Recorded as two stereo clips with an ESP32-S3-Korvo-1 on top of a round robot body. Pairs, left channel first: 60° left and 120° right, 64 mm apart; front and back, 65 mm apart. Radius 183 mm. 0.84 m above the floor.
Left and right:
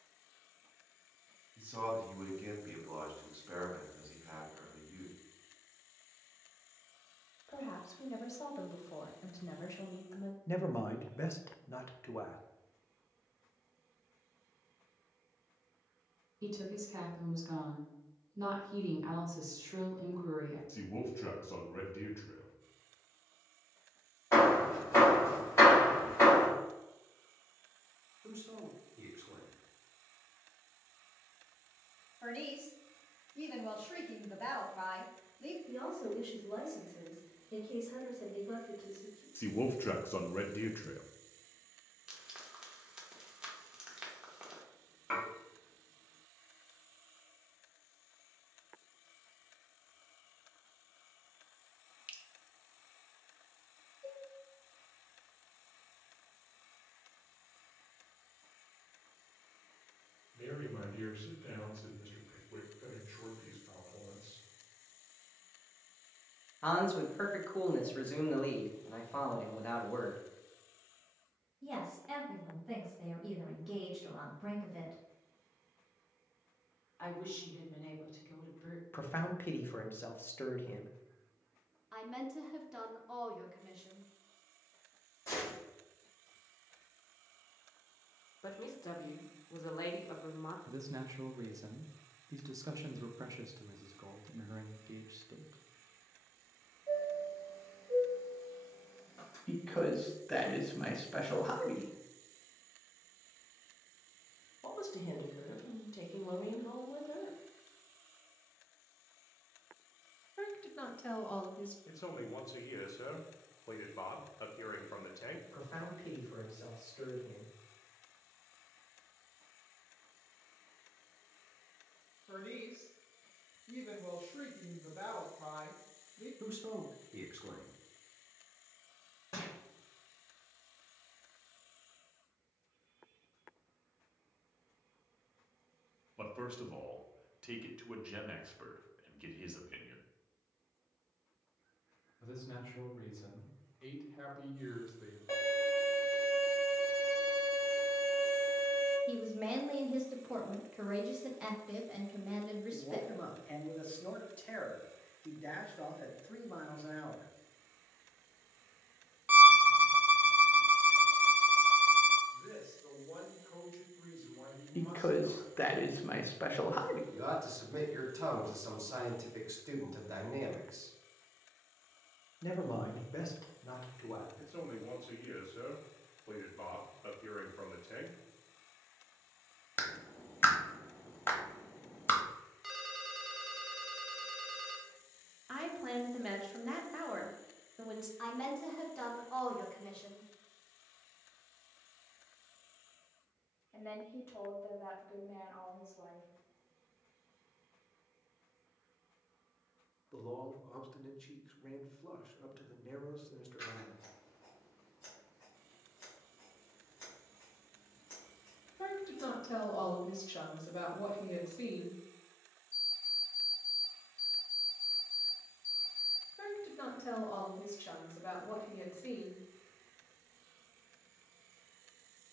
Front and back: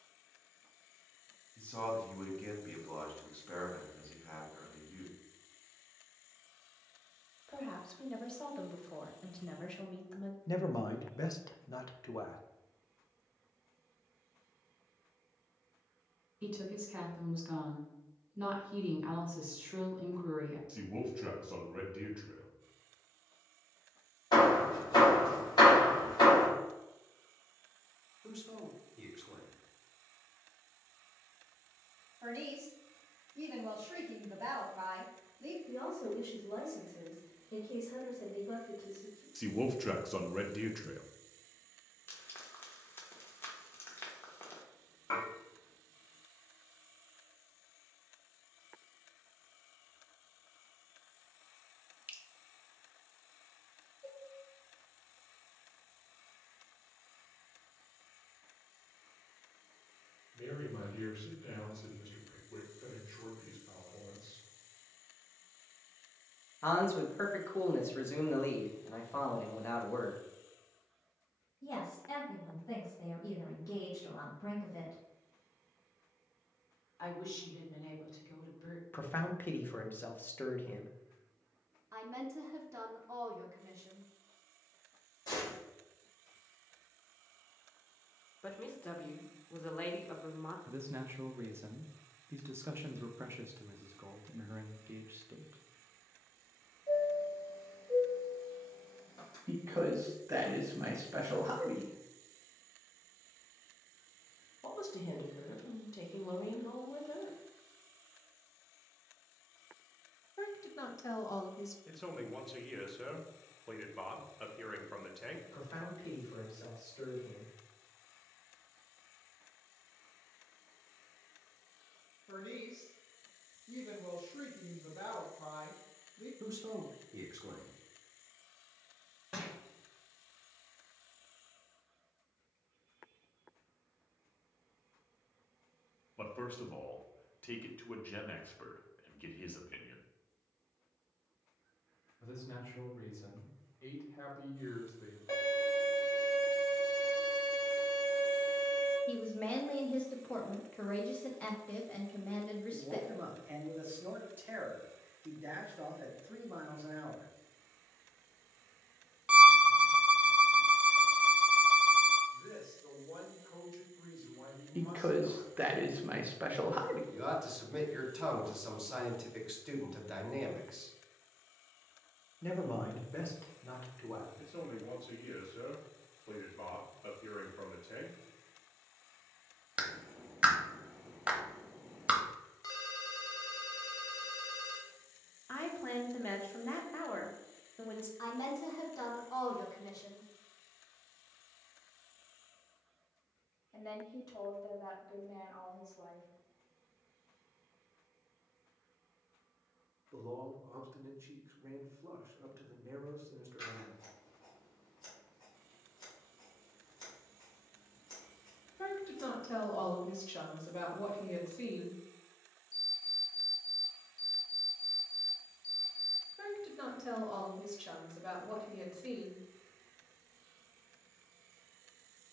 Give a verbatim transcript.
He saw that he would again be obliged to experiment as he had in early youth. Perhaps we never saw them before, and never shall meet them again. Never mind, best not to ask. He took his cap and was gone, not heeding Alice's shrill inquiry. See wolf tracks on the Red Deer Trail. "Who's home?" he exclaimed. "Bernice. Even while shrieking the battle cry. Leave." He also issues licenses in case hunters have neglected to secure. See wolf tracks on the Red Deer Trail. "Mary, my dear, sit down," said Mister Pickwick, cutting short these compliments. Hans with perfect coolness resumed the lead, and I followed him without a word. "Yes, everyone thinks they are either engaged or on the brink of it." "I wish she had been able to go to Bert." Profound pity for himself stirred him. "I meant to have done all your commission." But Miss W. was a lady of remarkable... For this natural reason, these discussions were precious to Missus Gold in her engaged state. "Because that is my special hobby." What was to hinder her from taking Lorraine home with her? Frank did not tell all of his... "It's only once a year, sir," pleaded Bob, appearing from the tank. Profound pity for himself stirred him. "Bernice, even while shrieking the battle cry, leave..." "Who's home?" he exclaimed. But first of all, take it to a gem expert and get his opinion. For this natural reason, eight happy years they... He was manly in his deportment, courageous and active, and commanded respect. He woke him up, and with a snort of terror, he dashed off at three miles an hour. This, the one cogent reason why we must... Because that is my special hobby. You ought to submit your tongue to some scientific student of dynamics. Never mind, best not to ask. "It's only once a year, sir," pleaded Bob, appearing from the tank. I planned the match from that hour. When I meant to have done all your commission. And then he told of that good man all his life. The long, obstinate cheeks ran flush up to the narrow, sinister eyes. Frank did not tell all of his chums about what he had seen. Frank did not tell all of his chums about what he had seen.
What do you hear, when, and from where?
1.6 s a man speaking: 60° right, 1.3 m
7.5 s a woman speaking: 75° left, 1.0 m
10.5 s a man speaking: 15° left, 0.5 m
16.4 s a woman speaking: 115° right, 1.3 m
20.7 s a man speaking: 105° left, 0.9 m
24.3 s hammering: 5° left, 1.2 m
28.2 s a man speaking: 90° right, 1.2 m
32.2 s a woman speaking: 140° left, 1.0 m
35.7 s a woman speaking: 20° right, 1.2 m
39.4 s a man speaking: 90° left, 0.6 m
42.1 s frying: 45° right, 1.0 m
45.1 s dishes clattering: 30° right, 1.2 m
52.1 s dripping: 155° right, 0.7 m
54.0 s a cowbell: 40° left, 1.5 m
60.3 s a man speaking: 10° right, 1.7 m
66.6 s a man speaking: 5° left, 0.9 m
71.6 s a woman speaking: 35° right, 1.2 m
77.0 s a woman speaking: 5° left, 1.7 m
78.9 s a man speaking: 35° left, 0.8 m
81.9 s a woman speaking: 160° left, 0.8 m
85.3 s a gunshot: 15° left, 1.2 m
88.4 s a woman speaking: 65° left, 0.8 m
90.7 s a man speaking: 135° right, 0.5 m
96.9 s a chime: 15° left, 1.6 m
99.5 s a man speaking: 150° left, 1.1 m
104.6 s a woman speaking: 30° left, 0.9 m
110.4 s a woman speaking: straight ahead, 0.7 m
111.9 s a man speaking: 85° left, 0.7 m
115.5 s a man speaking: 25° left, 1.9 m
122.3 s a woman speaking: straight ahead, 0.9 m
126.4 s a man speaking: 175° right, 0.8 m
129.3 s crushing: 90° left, 0.7 m
136.2 s a man speaking: 55° right, 0.9 m
142.2 s a man speaking: 35° left, 1.6 m
143.8 s a man speaking: 40° right, 1.1 m
145.3 s a violin: 20° left, 1.2 m
149.1 s a woman speaking: 55° right, 0.8 m
152.7 s a man speaking: 125° left, 1.0 m
159.3 s a violin: 125° right, 0.5 m
162.3 s a woman speaking: 10° right, 1.7 m
164.8 s a man speaking: 115° left, 0.6 m
167.1 s a man speaking: 100° right, 1.2 m
172.4 s a man speaking: 55° left, 1.0 m
174.4 s a man speaking: 10° left, 1.9 m
179.8 s a clap: 110° left, 0.9 m
182.6 s a ringtone: 30° right, 0.6 m
185.5 s a woman speaking: 40° right, 1.0 m
188.2 s a woman speaking: 15° right, 1.2 m
193.7 s a woman speaking: 10° left, 1.5 m
200.1 s a man speaking: 145° left, 0.9 m
203.6 s scissors: straight ahead, 1.2 m
208.8 s a woman speaking: 45° left, 1.3 m
212.7 s an alarm clock: 5° right, 1.2 m
216.4 s a woman speaking: 100° left, 1.1 m